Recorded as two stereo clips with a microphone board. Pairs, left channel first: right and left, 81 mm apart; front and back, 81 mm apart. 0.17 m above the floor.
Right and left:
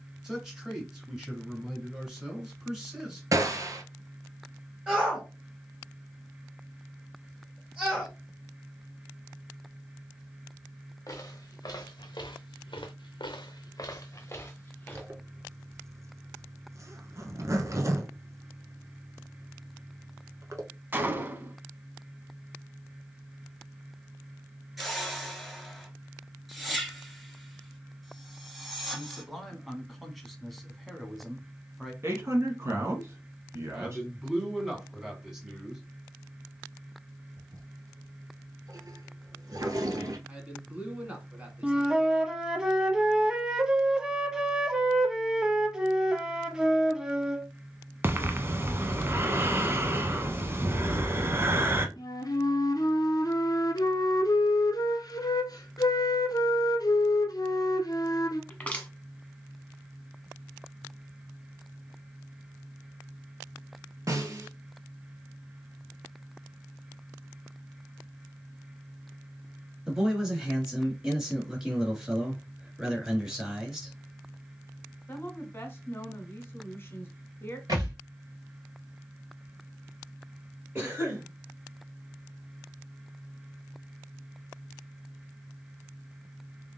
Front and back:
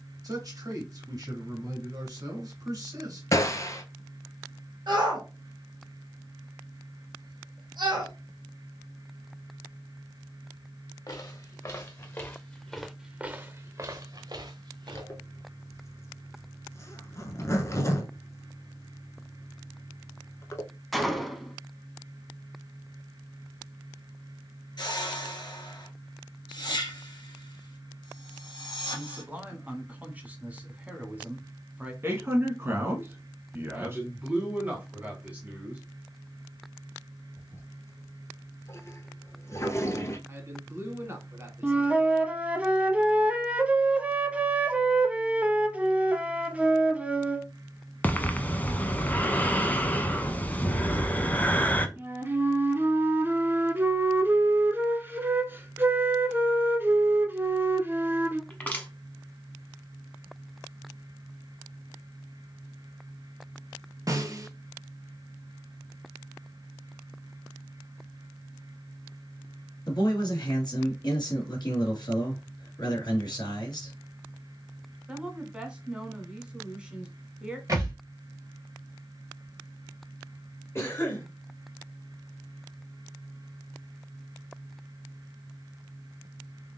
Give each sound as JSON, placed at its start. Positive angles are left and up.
{"t": 0.2, "sound": "a man speaking", "azimuth_deg": 175, "distance_m": 2.5}
{"t": 3.3, "sound": "a gunshot", "azimuth_deg": 45, "distance_m": 0.6}
{"t": 4.9, "sound": "a shout", "azimuth_deg": 175, "distance_m": 1.9}
{"t": 11.1, "sound": "footsteps", "azimuth_deg": -40, "distance_m": 1.3}
{"t": 14.9, "sound": "a zipper", "azimuth_deg": 45, "distance_m": 0.7}
{"t": 20.9, "sound": "a gunshot", "azimuth_deg": 90, "distance_m": 0.6}
{"t": 24.8, "sound": "a whoosh", "azimuth_deg": 0, "distance_m": 1.3}
{"t": 28.9, "sound": "a man speaking", "azimuth_deg": -175, "distance_m": 1.0}
{"t": 32.0, "sound": "a man speaking", "azimuth_deg": 130, "distance_m": 1.4}
{"t": 33.7, "sound": "a man speaking", "azimuth_deg": 165, "distance_m": 1.7}
{"t": 37.4, "sound": "a toilet flushing", "azimuth_deg": 50, "distance_m": 0.7}
{"t": 40.3, "sound": "a man speaking", "azimuth_deg": 150, "distance_m": 1.2}
{"t": 41.6, "sound": "a flute", "azimuth_deg": 155, "distance_m": 0.5}
{"t": 48.0, "sound": "breathing", "azimuth_deg": 55, "distance_m": 0.6}
{"t": 52.0, "sound": "a flute", "azimuth_deg": -120, "distance_m": 0.6}
{"t": 58.5, "sound": "crushing", "azimuth_deg": -40, "distance_m": 1.0}
{"t": 64.1, "sound": "a snare drum", "azimuth_deg": 135, "distance_m": 0.9}
{"t": 69.9, "sound": "a man speaking", "azimuth_deg": 10, "distance_m": 1.9}
{"t": 75.1, "sound": "a woman speaking", "azimuth_deg": -110, "distance_m": 1.1}
{"t": 77.7, "sound": "a thud", "azimuth_deg": 130, "distance_m": 2.0}
{"t": 80.8, "sound": "a cough", "azimuth_deg": 40, "distance_m": 2.0}